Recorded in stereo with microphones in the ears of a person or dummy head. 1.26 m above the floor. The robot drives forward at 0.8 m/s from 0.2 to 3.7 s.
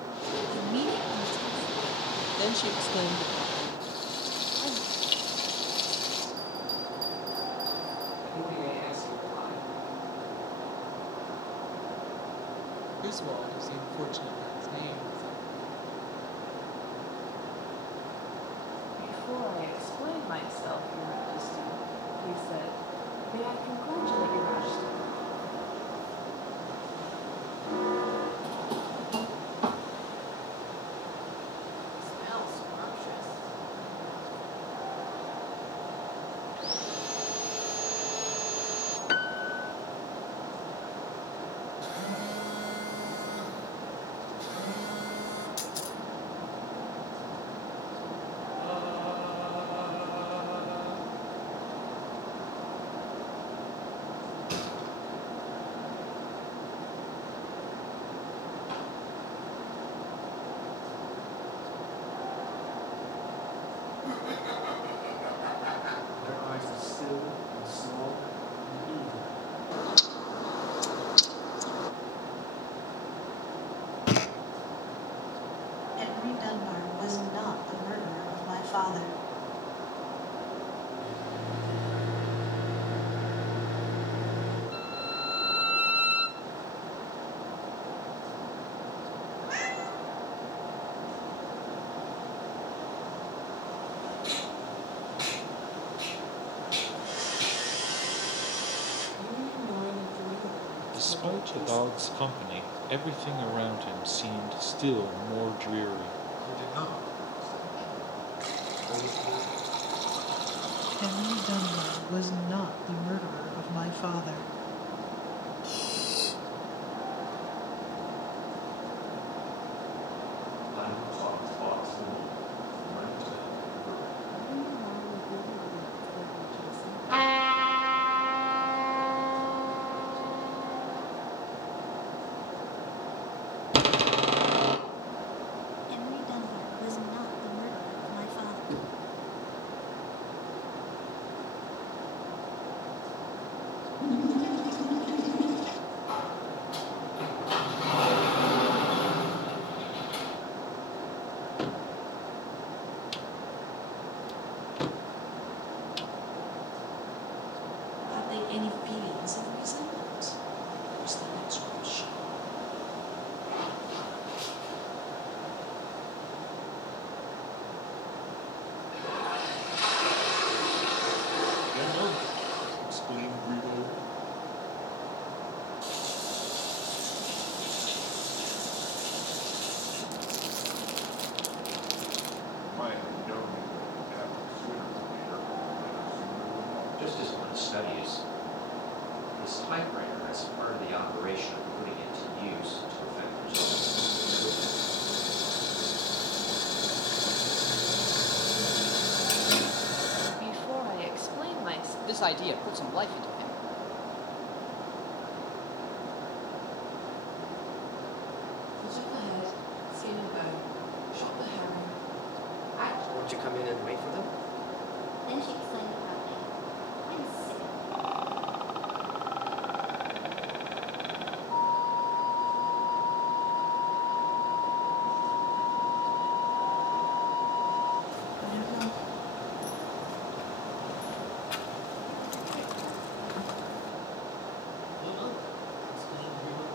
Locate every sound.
0.5 s a woman speaking: 75° right (ahead or behind), 0.7 m; by 2.3 s 25° right (ahead or behind), 1.5 m
2.4 s a woman speaking: 20° left (ahead or behind), 0.7 m; by 4.8 s 15° left (ahead or behind), 0.7 m
3.8 s frying: 30° left (ahead or behind), 1.0 m
6.4 s a bell: 60° right (ahead or behind), 5 m
8.2 s a man speaking: 10° right (ahead or behind), 9 m
13.0 s a woman speaking: 20° right (ahead or behind), 1.3 m
19.0 s a woman speaking: 15° left (ahead or behind), 2.0 m
23.9 s a bell: 80° right, 4.5 m
28.4 s a drawer: 30° right (ahead or behind), 0.7 m
32.0 s a woman speaking: 70° right (ahead or behind), 3.5 m
36.6 s sawing: centre (ahead or behind), 0.9 m
39.1 s a piano: 50° left (ahead or behind), 0.5 m
41.8 s a phone buzzing: 65° right (ahead or behind), 9 m
45.6 s a camera shutter: 20° left (ahead or behind), 2 m
48.6 s singing: 50° right (ahead or behind), 1.6 m
54.5 s a thud: 55° right (ahead or behind), 3 m
58.7 s a clap: 35° right (ahead or behind), 4.5 m
64.0 s laughter: 50° right (ahead or behind), 9.5 m
66.2 s a man speaking: centre (ahead or behind), 3.5 m
69.7 s a bird: 20° left (ahead or behind), 0.5 m
74.1 s a door slam: 65° left (ahead or behind), 0.8 m
76.0 s a woman speaking: 10° left (ahead or behind), 7 m
81.0 s a microwave: 15° left (ahead or behind), 6.5 m
84.7 s a violin: 5° right (ahead or behind), 0.7 m
89.4 s a cat meowing: 60° right (ahead or behind), 4.5 m
94.2 s tape being pulled: 20° right (ahead or behind), 3.5 m
97.0 s a blender: 85° right, 5.5 m
99.2 s a woman speaking: 35° right (ahead or behind), 3.5 m
100.8 s a man speaking: 25° right (ahead or behind), 0.6 m
106.4 s a man speaking: 15° left (ahead or behind), 6.5 m
108.4 s a running tap: 60° right (ahead or behind), 1.7 m
111.0 s a woman speaking: 10° left (ahead or behind), 1.7 m
115.6 s breathing: 65° left (ahead or behind), 0.5 m
120.7 s a man speaking: 15° right (ahead or behind), 9 m
124.3 s a woman speaking: 30° left (ahead or behind), 1.5 m
127.1 s a trumpet: 10° right (ahead or behind), 1.9 m
133.7 s a door slam: 35° right (ahead or behind), 1.1 m
135.9 s a woman speaking: 70° left (ahead or behind), 1.6 m
138.7 s knocking: 45° right (ahead or behind), 1.7 m
144.0 s a splash: 25° left (ahead or behind), 3 m
146.1 s a sliding door: 25° left (ahead or behind), 1.9 m
151.6 s a cupboard door: centre (ahead or behind), 0.7 m
158.1 s a woman speaking: 70° right (ahead or behind), 4.5 m
163.5 s a zipper: 50° right (ahead or behind), 9.5 m
168.9 s a toilet flushing: 15° left (ahead or behind), 5.5 m
171.7 s a man speaking: 60° right (ahead or behind), 2.5 m
175.8 s a running tap: 75° right (ahead or behind), 6.5 m
180.1 s crumpling: 45° right (ahead or behind), 1.1 m
182.6 s a man speaking: 10° right (ahead or behind), 2.5 m
187.0 s a man speaking: 50° right (ahead or behind), 6.5 m
193.5 s boiling: 25° left (ahead or behind), 4.5 m
200.4 s a woman speaking: 10° right (ahead or behind), 2 m
202.1 s a man speaking: 25° left (ahead or behind), 0.6 m
208.8 s a woman speaking: 75° right (ahead or behind), 3 m
213.1 s a man speaking: centre (ahead or behind), 3 m
215.3 s a woman speaking: 30° left (ahead or behind), 3 m
217.9 s a rattle: 10° right (ahead or behind), 0.9 m
221.5 s a flute: 20° left (ahead or behind), 0.8 m
228.1 s a child speaking: 65° left (ahead or behind), 0.9 m
235.0 s a man speaking: 85° right, 6 m